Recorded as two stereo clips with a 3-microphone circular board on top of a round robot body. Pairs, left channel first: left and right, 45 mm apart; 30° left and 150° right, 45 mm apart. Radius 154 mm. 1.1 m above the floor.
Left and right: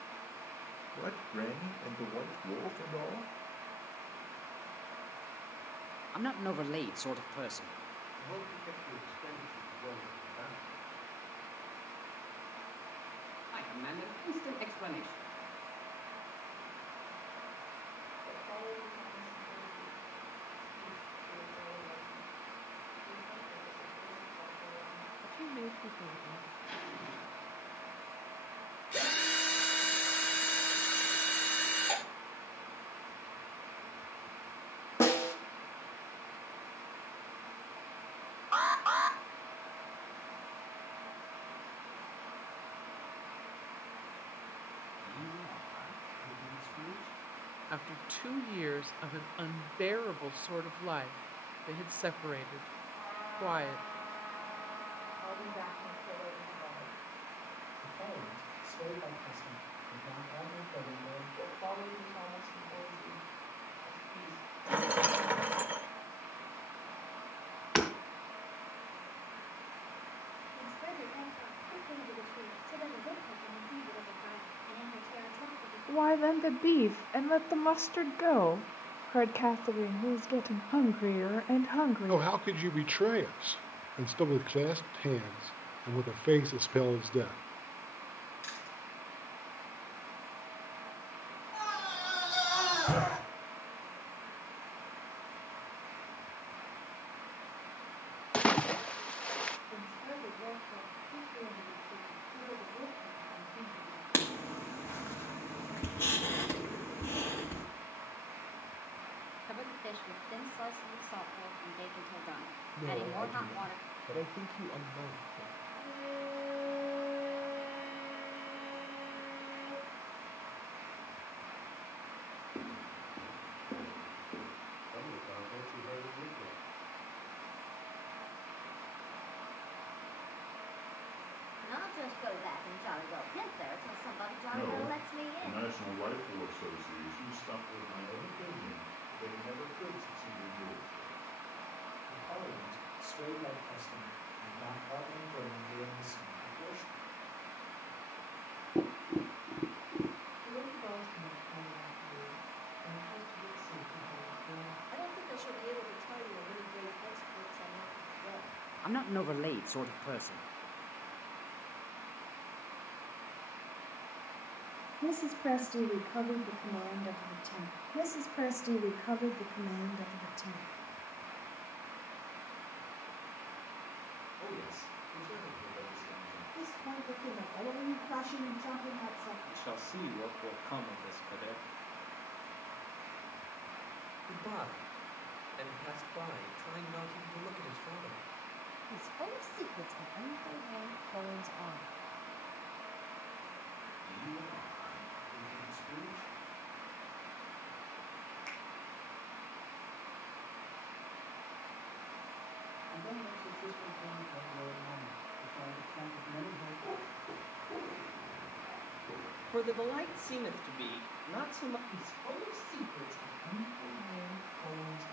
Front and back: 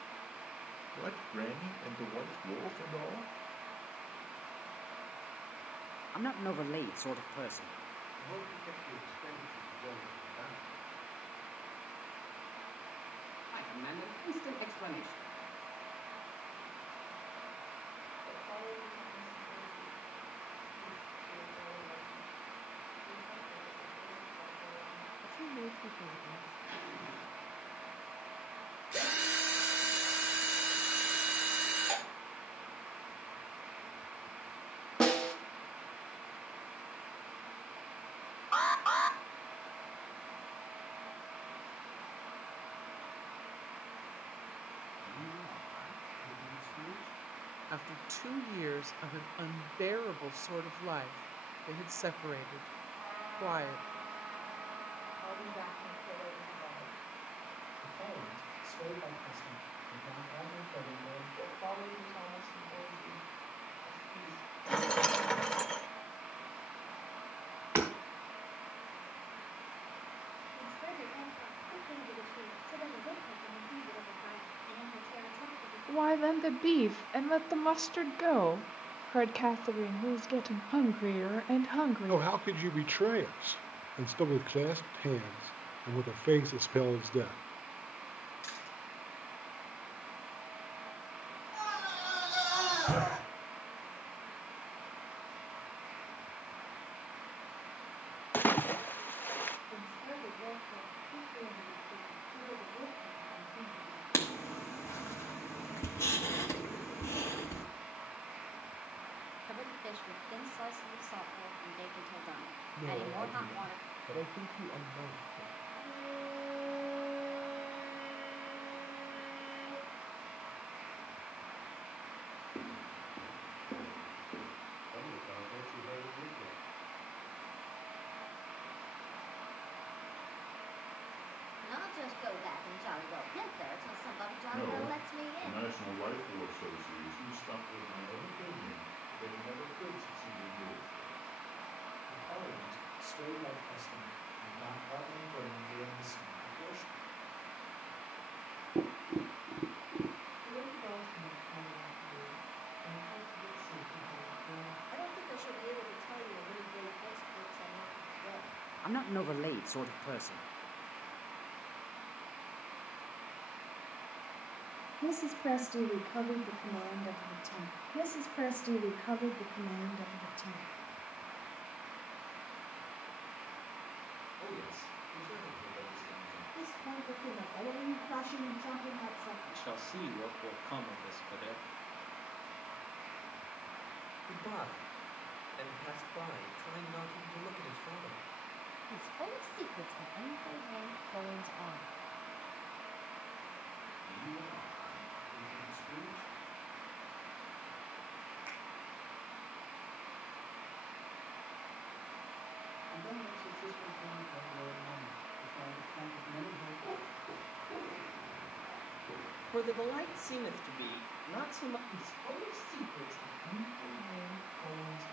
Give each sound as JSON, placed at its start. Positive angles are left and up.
{"t": 0.9, "sound": "a man speaking", "azimuth_deg": 100, "distance_m": 1.6}
{"t": 6.1, "sound": "a man speaking", "azimuth_deg": 5, "distance_m": 0.8}
{"t": 8.2, "sound": "a man speaking", "azimuth_deg": 110, "distance_m": 5.0}
{"t": 13.5, "sound": "a man speaking", "azimuth_deg": 35, "distance_m": 3.0}
{"t": 18.2, "sound": "a woman speaking", "azimuth_deg": 95, "distance_m": 4.5}
{"t": 25.2, "sound": "a woman speaking", "azimuth_deg": 40, "distance_m": 0.9}
{"t": 26.7, "sound": "a zipper", "azimuth_deg": 150, "distance_m": 4.0}
{"t": 28.9, "sound": "a drill", "azimuth_deg": 140, "distance_m": 3.0}
{"t": 35.0, "sound": "a snare drum", "azimuth_deg": 105, "distance_m": 1.9}
{"t": 38.5, "sound": "an alarm", "azimuth_deg": -30, "distance_m": 1.7}
{"t": 45.0, "sound": "a man speaking", "azimuth_deg": 145, "distance_m": 8.0}
{"t": 47.7, "sound": "a woman speaking", "azimuth_deg": -150, "distance_m": 0.5}
{"t": 52.9, "sound": "a trumpet", "azimuth_deg": 130, "distance_m": 8.0}
{"t": 55.2, "sound": "a woman speaking", "azimuth_deg": 50, "distance_m": 4.5}
{"t": 57.8, "sound": "a man speaking", "azimuth_deg": 105, "distance_m": 5.5}
{"t": 61.4, "sound": "a woman speaking", "azimuth_deg": 95, "distance_m": 5.5}
{"t": 64.7, "sound": "a rattle", "azimuth_deg": -40, "distance_m": 1.0}
{"t": 67.8, "sound": "hammering", "azimuth_deg": 165, "distance_m": 1.7}
{"t": 70.5, "sound": "a woman speaking", "azimuth_deg": 90, "distance_m": 4.5}
{"t": 75.9, "sound": "a woman speaking", "azimuth_deg": 110, "distance_m": 0.7}
{"t": 82.1, "sound": "a man speaking", "azimuth_deg": -130, "distance_m": 0.7}
{"t": 88.4, "sound": "chewing", "azimuth_deg": 55, "distance_m": 3.5}
{"t": 91.5, "sound": "a scream", "azimuth_deg": 135, "distance_m": 9.0}
{"t": 98.3, "sound": "a splash", "azimuth_deg": 35, "distance_m": 0.8}
{"t": 99.7, "sound": "a woman speaking", "azimuth_deg": 65, "distance_m": 3.5}
{"t": 104.1, "sound": "writing", "azimuth_deg": 50, "distance_m": 1.2}
{"t": 109.5, "sound": "a woman speaking", "azimuth_deg": 140, "distance_m": 1.6}
{"t": 112.8, "sound": "a woman speaking", "azimuth_deg": 180, "distance_m": 0.9}
{"t": 115.8, "sound": "a violin", "azimuth_deg": 130, "distance_m": 1.6}
{"t": 122.5, "sound": "footsteps", "azimuth_deg": 0, "distance_m": 2.5}
{"t": 124.9, "sound": "a man speaking", "azimuth_deg": 100, "distance_m": 5.5}
{"t": 131.6, "sound": "a woman speaking", "azimuth_deg": 120, "distance_m": 2.5}
{"t": 134.5, "sound": "a man speaking", "azimuth_deg": 60, "distance_m": 2.0}
{"t": 137.7, "sound": "a man speaking", "azimuth_deg": 120, "distance_m": 7.5}
{"t": 142.1, "sound": "a man speaking", "azimuth_deg": 120, "distance_m": 7.0}
{"t": 148.8, "sound": "tapping", "azimuth_deg": -175, "distance_m": 0.6}
{"t": 150.4, "sound": "a woman speaking", "azimuth_deg": 145, "distance_m": 3.5}
{"t": 154.9, "sound": "a woman speaking", "azimuth_deg": 5, "distance_m": 2.5}
{"t": 158.8, "sound": "a man speaking", "azimuth_deg": 55, "distance_m": 0.6}
{"t": 165.0, "sound": "a woman speaking", "azimuth_deg": 30, "distance_m": 2.5}
{"t": 167.9, "sound": "a woman speaking", "azimuth_deg": 90, "distance_m": 1.7}
{"t": 174.4, "sound": "a man speaking", "azimuth_deg": 90, "distance_m": 4.5}
{"t": 176.6, "sound": "a woman speaking", "azimuth_deg": 70, "distance_m": 2.5}
{"t": 179.5, "sound": "a man speaking", "azimuth_deg": 105, "distance_m": 2.0}
{"t": 184.3, "sound": "a man speaking", "azimuth_deg": -15, "distance_m": 2.5}
{"t": 188.9, "sound": "a woman speaking", "azimuth_deg": -85, "distance_m": 0.7}
{"t": 194.0, "sound": "a man speaking", "azimuth_deg": 80, "distance_m": 4.5}
{"t": 198.5, "sound": "a finger snap", "azimuth_deg": 160, "distance_m": 7.5}
{"t": 202.9, "sound": "a man speaking", "azimuth_deg": 115, "distance_m": 4.0}
{"t": 206.8, "sound": "a cat meowing", "azimuth_deg": 155, "distance_m": 6.5}
{"t": 209.5, "sound": "a man speaking", "azimuth_deg": 35, "distance_m": 2.5}
{"t": 211.9, "sound": "a woman speaking", "azimuth_deg": 125, "distance_m": 8.0}